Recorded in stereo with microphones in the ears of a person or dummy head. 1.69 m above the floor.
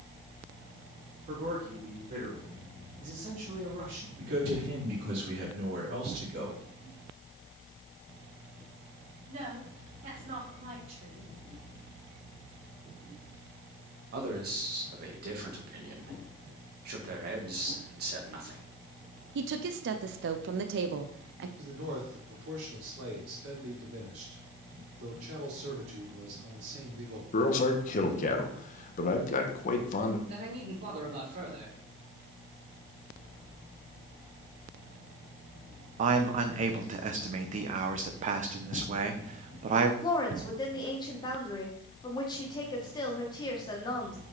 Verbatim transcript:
Gorky, literally, is essentially a Russian. We go to him because we have nowhere else to go. No, that's not quite true. Others have a different opinion. Shook their heads and said nothing. He took his stethoscope from the table and... To the north, the portion of Slade steadily diminished, though chattel servitude was on the same legal... Girls are kill cattle, but I've got quite fond... Then I needn't bother about further. I am unable to estimate the hours that passed in this way, but I... Florence within the ancient boundary, from which she taketh still her tierce and nuns,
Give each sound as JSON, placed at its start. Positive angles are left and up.
{"t": 1.3, "sound": "a man speaking", "side_deg": -45, "distance_m": 1.8}
{"t": 4.2, "sound": "a man speaking", "side_deg": -75, "distance_m": 4.5}
{"t": 9.3, "sound": "a woman speaking", "side_deg": -55, "distance_m": 4.0}
{"t": 14.1, "sound": "a man speaking", "side_deg": -55, "distance_m": 1.9}
{"t": 19.4, "sound": "a woman speaking", "side_deg": -65, "distance_m": 0.6}
{"t": 21.6, "sound": "a man speaking", "side_deg": -80, "distance_m": 4.0}
{"t": 27.3, "sound": "a man speaking", "side_deg": 50, "distance_m": 1.4}
{"t": 30.3, "sound": "a man speaking", "side_deg": -60, "distance_m": 3.5}
{"t": 36.0, "sound": "a man speaking", "side_deg": -45, "distance_m": 1.0}
{"t": 40.0, "sound": "a woman speaking", "side_deg": 25, "distance_m": 1.8}